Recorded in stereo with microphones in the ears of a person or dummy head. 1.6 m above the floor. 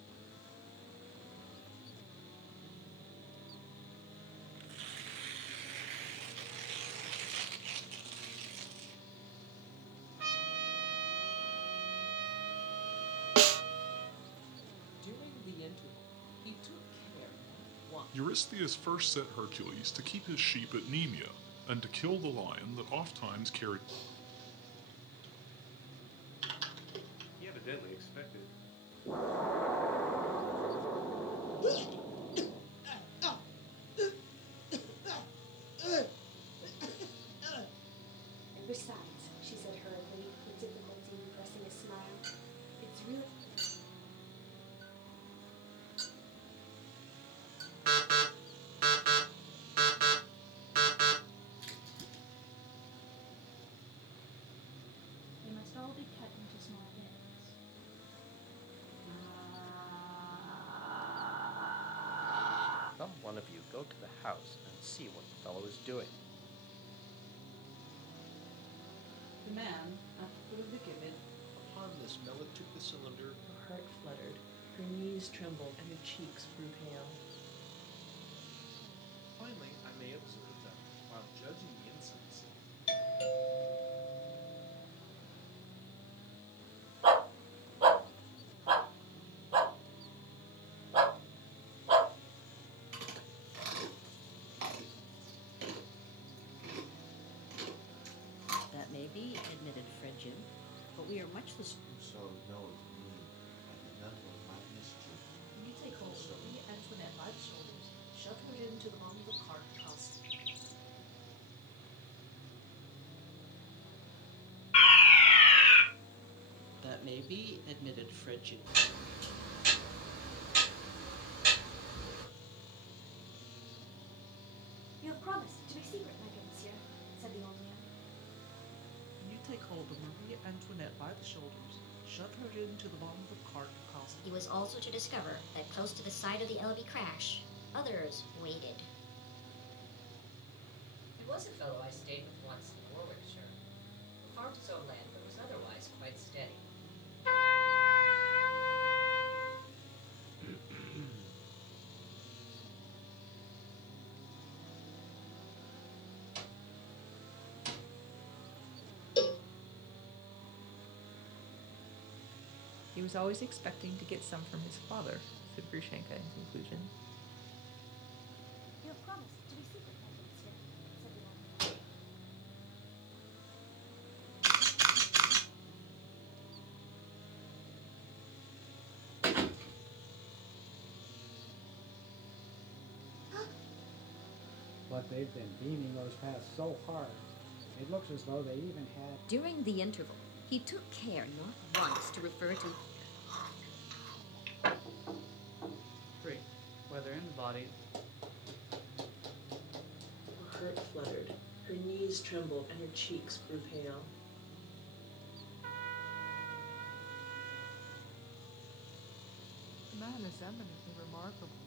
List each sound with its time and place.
4.5 s tearing paper: 40° right (ahead or behind), 0.5 m
10.2 s a trumpet: 60° right (ahead or behind), 3 m
13.4 s a snare drum: 80° right, 0.5 m
15.0 s a woman speaking: 25° left (ahead or behind), 1.6 m
18.1 s a man speaking: 55° right (ahead or behind), 0.6 m
23.9 s typing on a keyboard: 40° right (ahead or behind), 3 m
27.4 s a man speaking: 50° left (ahead or behind), 0.9 m
29.1 s an explosion: 5° left (ahead or behind), 0.9 m
31.6 s a shout: 40° left (ahead or behind), 0.6 m
38.5 s a woman speaking: 30° right (ahead or behind), 2.5 m
42.2 s a clink: 25° right (ahead or behind), 1.5 m
47.9 s an alarm: 45° right (ahead or behind), 2 m
51.6 s a crack: 65° right (ahead or behind), 4 m
55.4 s a woman speaking: 5° right (ahead or behind), 2.0 m
59.0 s frying: 45° right (ahead or behind), 3 m
63.0 s a man speaking: 5° left (ahead or behind), 0.5 m
69.5 s a woman speaking: 50° right (ahead or behind), 1.8 m
71.6 s a man speaking: 35° right (ahead or behind), 1.5 m
73.5 s a woman speaking: 5° right (ahead or behind), 1.4 m
79.4 s a man speaking: 15° right (ahead or behind), 1.8 m
82.9 s a doorbell: 30° left (ahead or behind), 2.5 m
87.0 s a dog barking: 35° right (ahead or behind), 3 m
92.9 s chewing: 65° right (ahead or behind), 4 m
98.7 s a woman speaking: 40° left (ahead or behind), 0.6 m
101.9 s a man speaking: 15° right (ahead or behind), 2 m
105.5 s a woman speaking: 55° right (ahead or behind), 2.5 m
109.1 s a bird: 10° left (ahead or behind), 0.7 m
114.7 s a fire alarm: 35° left (ahead or behind), 1.6 m
116.8 s a woman speaking: 55° right (ahead or behind), 1.2 m
118.7 s ticking: 60° right (ahead or behind), 3.5 m
125.0 s a woman speaking: centre (ahead or behind), 1.9 m
129.2 s a woman speaking: 45° right (ahead or behind), 0.8 m
134.2 s a woman speaking: 65° left (ahead or behind), 1.2 m
141.2 s a man speaking: 50° right (ahead or behind), 3.5 m
147.2 s a trumpet: 30° left (ahead or behind), 1.1 m
150.4 s throat clearing: 25° right (ahead or behind), 0.9 m
156.3 s an alarm clock: 40° right (ahead or behind), 3.5 m
159.2 s a cowbell: 25° left (ahead or behind), 0.6 m
162.9 s a woman speaking: 45° right (ahead or behind), 0.5 m
168.8 s a woman speaking: 20° left (ahead or behind), 1.0 m
171.6 s a pop: 55° right (ahead or behind), 3.5 m
174.4 s a camera shutter: 20° right (ahead or behind), 0.5 m
179.2 s a thud: 20° right (ahead or behind), 1.3 m
183.3 s a gasp: 85° right, 0.9 m
184.9 s a man speaking: 25° right (ahead or behind), 0.7 m
189.3 s a woman speaking: 65° left (ahead or behind), 0.5 m
191.7 s chewing: 60° right (ahead or behind), 3.5 m
194.8 s knocking: 5° right (ahead or behind), 2.5 m
196.2 s a man speaking: 10° right (ahead or behind), 1.0 m
197.9 s running footsteps: 40° right (ahead or behind), 3 m
200.4 s a woman speaking: 25° left (ahead or behind), 2 m
205.6 s a trumpet: 40° right (ahead or behind), 0.6 m
209.9 s a woman speaking: 20° left (ahead or behind), 0.5 m